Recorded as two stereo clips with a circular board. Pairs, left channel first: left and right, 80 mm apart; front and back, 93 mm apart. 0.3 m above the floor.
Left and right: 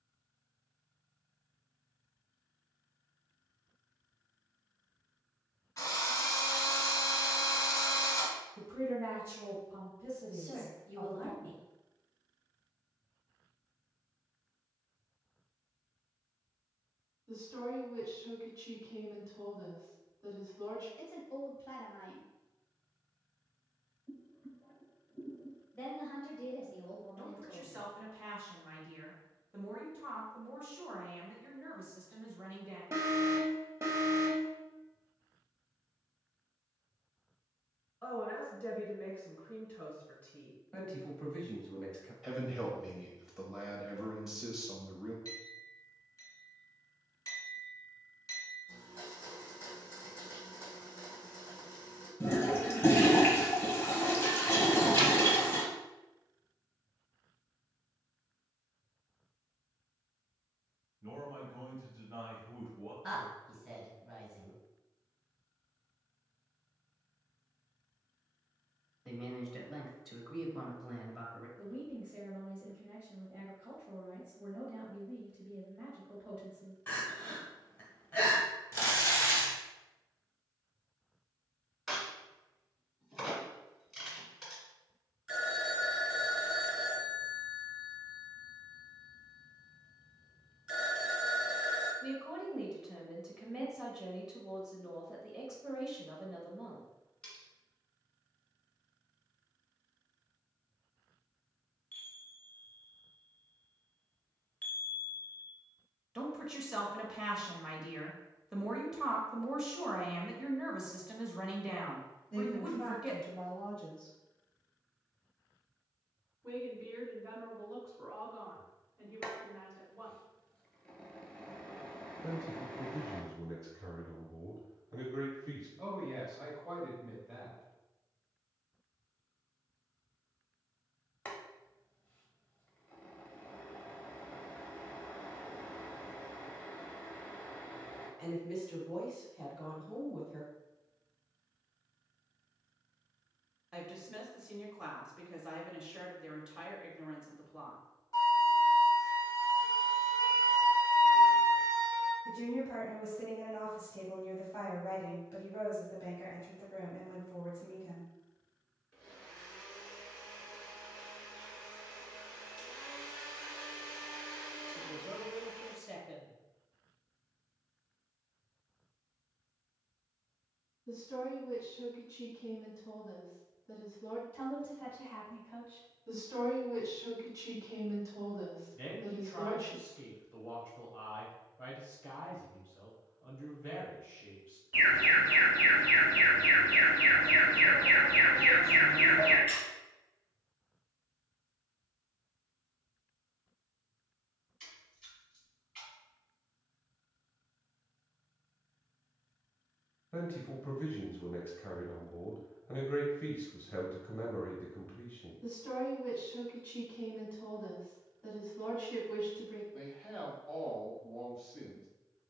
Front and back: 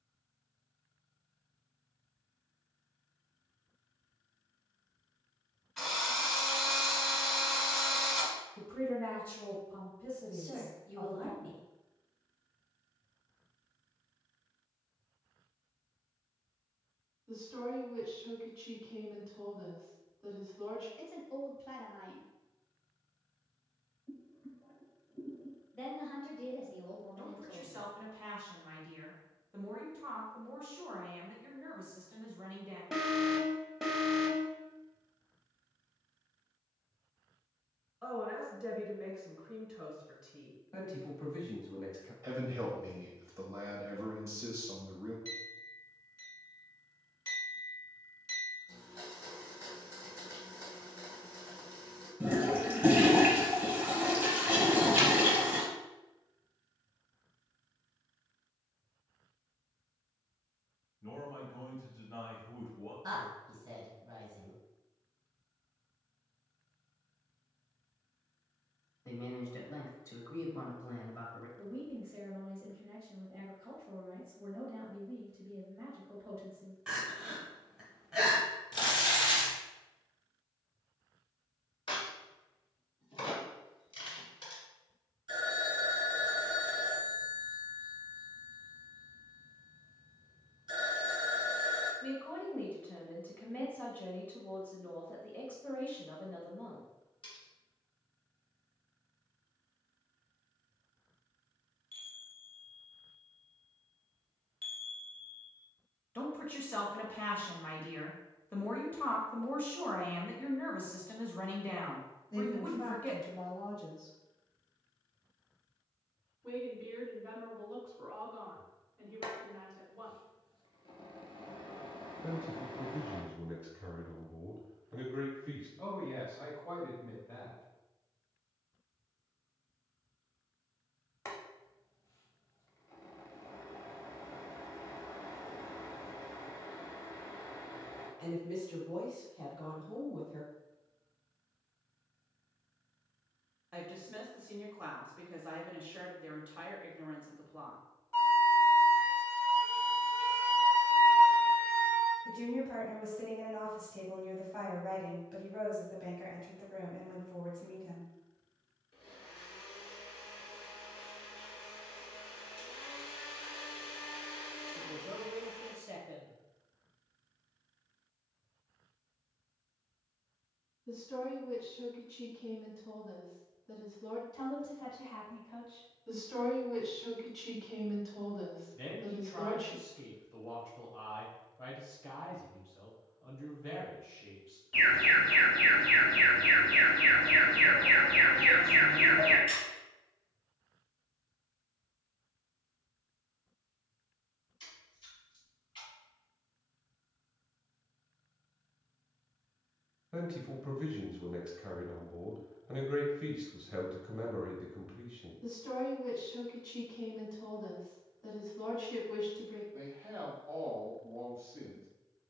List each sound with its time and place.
5.8 s a drill: 80° left, 1.1 m
8.6 s a woman speaking: 60° right, 1.7 m
10.3 s a woman speaking: 40° left, 1.9 m
17.3 s a woman speaking: 110° right, 1.7 m
21.0 s a woman speaking: 45° left, 1.3 m
24.1 s boiling: 40° left, 1.5 m
25.7 s a woman speaking: 55° left, 1.0 m
27.2 s a woman speaking: 130° right, 1.0 m
32.9 s an alarm: 95° right, 0.6 m
38.0 s a woman speaking: 110° left, 1.3 m
40.7 s a man speaking: 20° left, 1.3 m
42.2 s a man speaking: 170° right, 1.1 m
45.2 s a clink: 45° left, 1.8 m
48.7 s a blender: 125° right, 1.8 m
52.2 s a toilet flushing: 120° left, 0.9 m
55.0 s a snare drum: 125° right, 1.1 m
61.0 s a man speaking: 50° right, 1.3 m
63.0 s a woman speaking: 165° right, 1.8 m
69.0 s a man speaking: 5° right, 1.1 m
71.6 s a woman speaking: 150° right, 1.2 m
76.9 s crying: 105° left, 1.1 m
78.7 s crumpling: 35° left, 1.4 m
81.9 s a crack: straight ahead, 1.4 m
85.3 s a phone ringing: 170° right, 1.6 m
92.0 s a woman speaking: 20° right, 0.9 m
97.2 s cutlery clinking: 10° left, 1.9 m
101.9 s a chime: 160° left, 0.6 m
106.2 s a woman speaking: 25° right, 0.9 m
112.3 s a woman speaking: 15° left, 1.7 m
116.4 s a woman speaking: 95° right, 1.5 m
119.2 s boiling: 15° left, 0.7 m
122.2 s a man speaking: 115° right, 1.7 m
125.8 s a man speaking: 20° right, 1.1 m
131.2 s boiling: 35° left, 0.7 m
138.2 s a woman speaking: straight ahead, 1.8 m
143.7 s a woman speaking: 150° right, 0.9 m
148.1 s a flute: 60° left, 0.6 m
152.2 s a woman speaking: 65° left, 1.3 m
158.9 s a blender: 20° left, 1.8 m
164.8 s a man speaking: 170° right, 0.9 m
170.9 s a woman speaking: 50° left, 2.0 m
174.3 s a woman speaking: 25° left, 1.9 m
176.1 s a woman speaking: 90° right, 1.3 m
178.7 s a man speaking: 35° left, 1.8 m
184.7 s an alarm: 70° right, 1.7 m
189.5 s a squeak: 20° left, 1.8 m
194.6 s a splash: 10° left, 1.9 m
200.1 s a man speaking: 115° left, 0.9 m
205.4 s a woman speaking: 25° left, 2.0 m
209.7 s a man speaking: 160° right, 1.4 m